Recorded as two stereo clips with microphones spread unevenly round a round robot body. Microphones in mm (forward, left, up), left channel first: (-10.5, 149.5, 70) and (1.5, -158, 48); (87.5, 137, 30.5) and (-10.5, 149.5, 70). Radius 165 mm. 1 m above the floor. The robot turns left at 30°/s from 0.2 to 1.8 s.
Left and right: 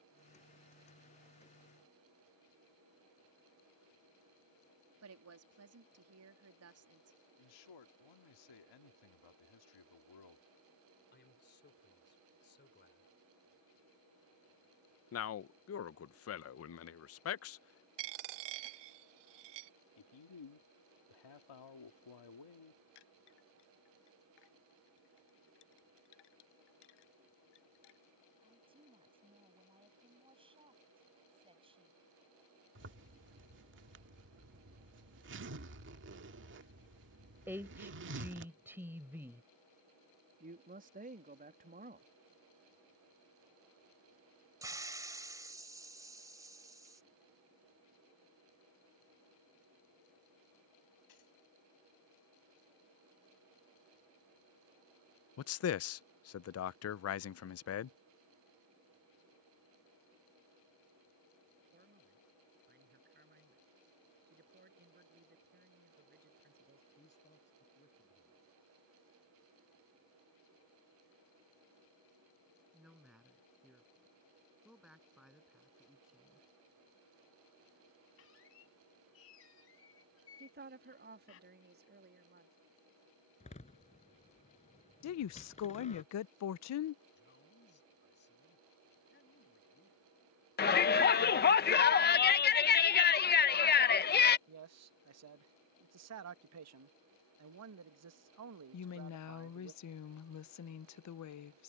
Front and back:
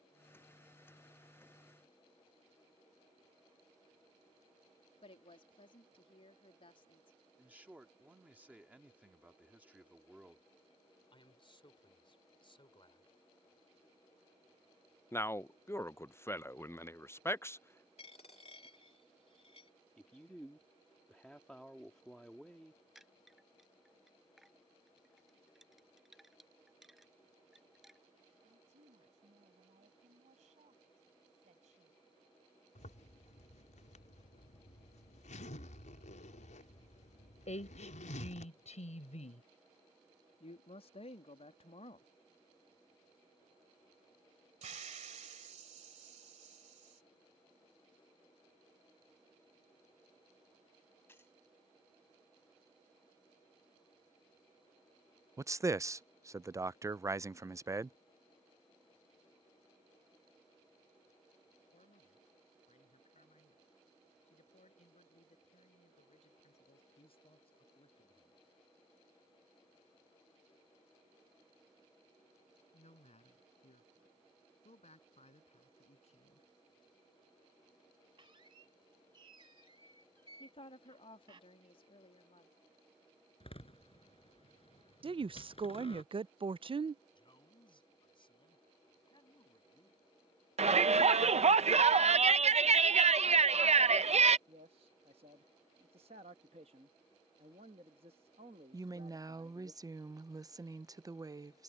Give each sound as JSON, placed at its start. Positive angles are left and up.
{"t": 5.0, "sound": "a woman speaking", "azimuth_deg": -45}
{"t": 7.4, "sound": "a man speaking", "azimuth_deg": 95}
{"t": 11.1, "sound": "a man speaking", "azimuth_deg": 30}
{"t": 15.1, "sound": "a man speaking", "azimuth_deg": 45}
{"t": 18.0, "sound": "a dropped coin", "azimuth_deg": -80}
{"t": 20.0, "sound": "a man speaking", "azimuth_deg": 75}
{"t": 22.9, "sound": "a chime", "azimuth_deg": 85}
{"t": 28.4, "sound": "a woman speaking", "azimuth_deg": -165}
{"t": 32.8, "sound": "a zipper", "azimuth_deg": -30}
{"t": 37.5, "sound": "a woman speaking", "azimuth_deg": -5}
{"t": 40.4, "sound": "a man speaking", "azimuth_deg": -25}
{"t": 44.6, "sound": "a hiss", "azimuth_deg": -170}
{"t": 51.1, "sound": "keys jangling", "azimuth_deg": 65}
{"t": 55.4, "sound": "a man speaking", "azimuth_deg": 90}
{"t": 61.7, "sound": "a man speaking", "azimuth_deg": -25}
{"t": 67.0, "sound": "a man speaking", "azimuth_deg": 25}
{"t": 72.7, "sound": "a man speaking", "azimuth_deg": 0}
{"t": 78.2, "sound": "a squeak", "azimuth_deg": 140}
{"t": 80.4, "sound": "a woman speaking", "azimuth_deg": -30}
{"t": 83.4, "sound": "a door slam", "azimuth_deg": 20}
{"t": 85.0, "sound": "a woman speaking", "azimuth_deg": 115}
{"t": 87.1, "sound": "a man speaking", "azimuth_deg": 35}
{"t": 90.6, "sound": "a shout", "azimuth_deg": 150}
{"t": 94.5, "sound": "a man speaking", "azimuth_deg": -125}
{"t": 98.7, "sound": "a woman speaking", "azimuth_deg": 100}